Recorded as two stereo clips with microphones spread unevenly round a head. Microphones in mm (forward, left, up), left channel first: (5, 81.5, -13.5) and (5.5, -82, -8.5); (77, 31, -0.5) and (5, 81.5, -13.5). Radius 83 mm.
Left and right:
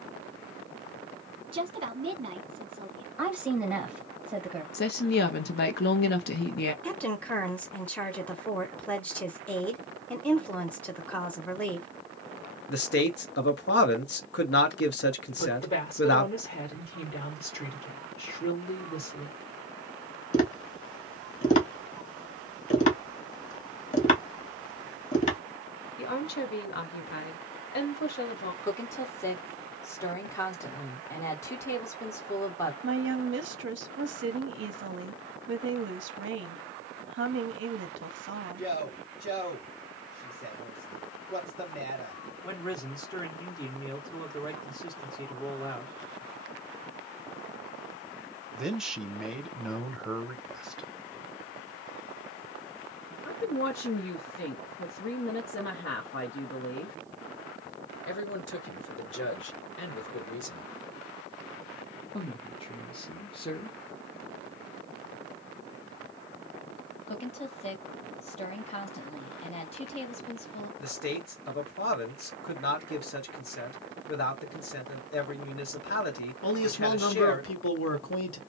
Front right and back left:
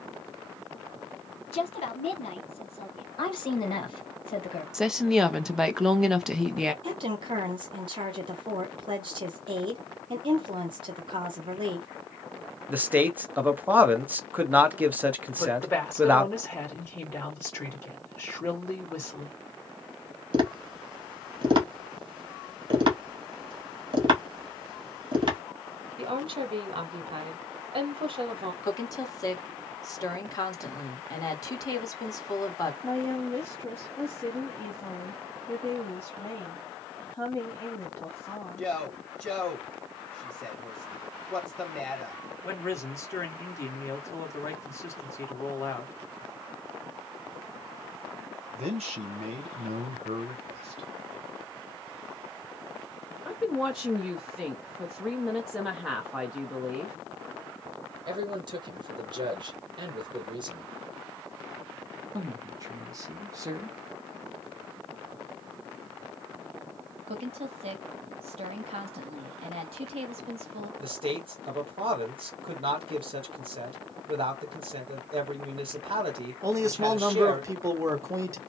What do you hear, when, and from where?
1.5 s a woman speaking: 30° right, 1.1 m
3.2 s a woman speaking: 5° right, 1.3 m
4.7 s a woman speaking: 60° left, 0.5 m
6.8 s a woman speaking: 170° left, 0.7 m
12.7 s a man speaking: 80° left, 0.7 m
15.3 s a woman speaking: 30° left, 1.4 m
20.3 s tapping: 135° left, 1.0 m
26.0 s a woman speaking: 125° left, 1.0 m
28.6 s a woman speaking: 15° left, 1.2 m
32.8 s a woman speaking: 115° right, 0.5 m
38.6 s a man speaking: 40° left, 1.4 m
42.4 s a man speaking: 25° left, 1.3 m
48.5 s a man speaking: 175° right, 0.7 m
53.2 s a woman speaking: 60° left, 0.7 m
58.1 s a man speaking: 110° left, 1.1 m
62.1 s a man speaking: 135° left, 0.7 m
67.1 s a woman speaking: 145° left, 0.8 m
70.8 s a man speaking: 125° left, 1.1 m
76.4 s a man speaking: 90° left, 0.9 m